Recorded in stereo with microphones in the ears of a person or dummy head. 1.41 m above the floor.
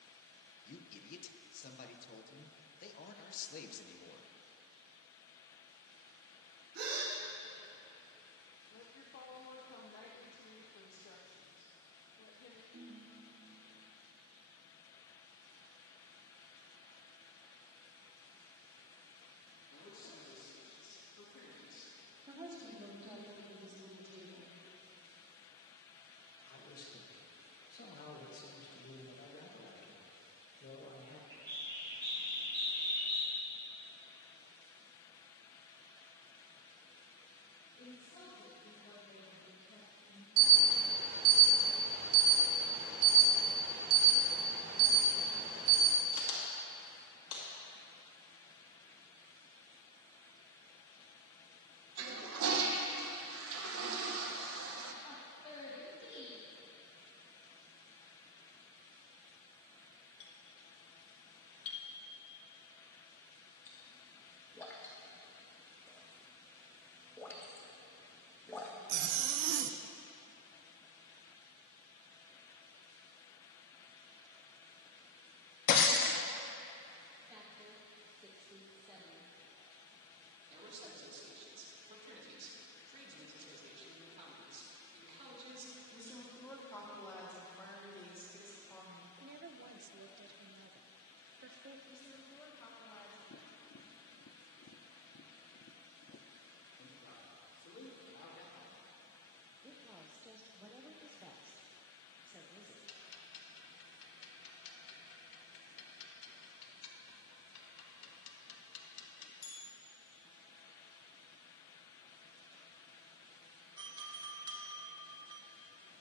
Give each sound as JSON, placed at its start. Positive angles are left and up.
{"t": 0.7, "sound": "a man speaking", "side_deg": 45, "distance_m": 0.8}
{"t": 6.8, "sound": "a gasp", "side_deg": -50, "distance_m": 1.3}
{"t": 8.7, "sound": "a woman speaking", "side_deg": 50, "distance_m": 0.7}
{"t": 12.7, "sound": "a ringtone", "side_deg": -40, "distance_m": 0.8}
{"t": 19.7, "sound": "a man speaking", "side_deg": 85, "distance_m": 2.5}
{"t": 22.3, "sound": "a woman speaking", "side_deg": -30, "distance_m": 2.5}
{"t": 26.5, "sound": "a man speaking", "side_deg": 45, "distance_m": 1.5}
{"t": 31.3, "sound": "a bird", "side_deg": -20, "distance_m": 1.0}
{"t": 37.8, "sound": "a woman speaking", "side_deg": 40, "distance_m": 1.8}
{"t": 40.4, "sound": "an alarm", "side_deg": -55, "distance_m": 2.5}
{"t": 46.1, "sound": "a crack", "side_deg": 50, "distance_m": 2.0}
{"t": 52.0, "sound": "a toilet flushing", "side_deg": -85, "distance_m": 1.1}
{"t": 55.0, "sound": "a woman speaking", "side_deg": 30, "distance_m": 2.0}
{"t": 60.2, "sound": "a clink", "side_deg": 40, "distance_m": 1.6}
{"t": 63.7, "sound": "a pop", "side_deg": 10, "distance_m": 1.1}
{"t": 68.9, "sound": "a zipper", "side_deg": -60, "distance_m": 0.6}
{"t": 75.7, "sound": "breaking glass", "side_deg": 40, "distance_m": 0.7}
{"t": 77.3, "sound": "a woman speaking", "side_deg": -15, "distance_m": 1.3}
{"t": 80.5, "sound": "a man speaking", "side_deg": -35, "distance_m": 2.5}
{"t": 85.9, "sound": "a woman speaking", "side_deg": 10, "distance_m": 1.8}
{"t": 89.2, "sound": "a woman speaking", "side_deg": -55, "distance_m": 0.7}
{"t": 91.9, "sound": "a woman speaking", "side_deg": 15, "distance_m": 2.0}
{"t": 93.3, "sound": "tapping", "side_deg": 55, "distance_m": 0.5}
{"t": 96.8, "sound": "a man speaking", "side_deg": 70, "distance_m": 3.0}
{"t": 99.6, "sound": "a woman speaking", "side_deg": -10, "distance_m": 0.7}
{"t": 102.9, "sound": "ticking", "side_deg": 70, "distance_m": 1.6}
{"t": 109.4, "sound": "a bell", "side_deg": 45, "distance_m": 2.0}
{"t": 113.8, "sound": "a doorbell", "side_deg": -20, "distance_m": 0.6}